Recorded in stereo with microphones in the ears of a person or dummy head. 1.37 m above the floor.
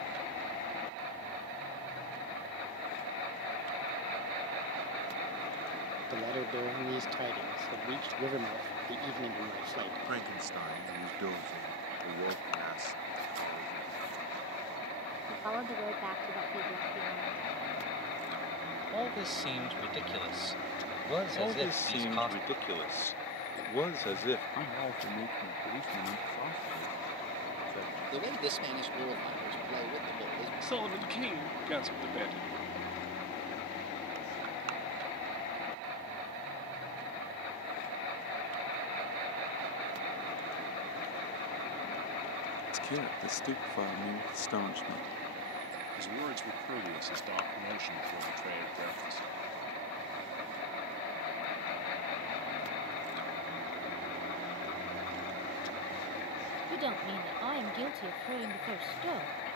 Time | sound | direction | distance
6.1 | a man speaking | 25° right (ahead or behind) | ?
10.1 | a man speaking | 70° right (ahead or behind) | ?
15.3 | a woman speaking | 5° right (ahead or behind) | ?
18.9 | a man speaking | centre (ahead or behind) | ?
21.4 | a man speaking | 10° left (ahead or behind) | ?
24.6 | a man speaking | 40° left (ahead or behind) | ?
28.1 | a man speaking | 30° right (ahead or behind) | ?
30.6 | a man speaking | 5° right (ahead or behind) | ?
42.7 | a man speaking | 70° left (ahead or behind) | ?
46.0 | a man speaking | 55° right (ahead or behind) | ?
56.7 | a woman speaking | 25° right (ahead or behind) | ?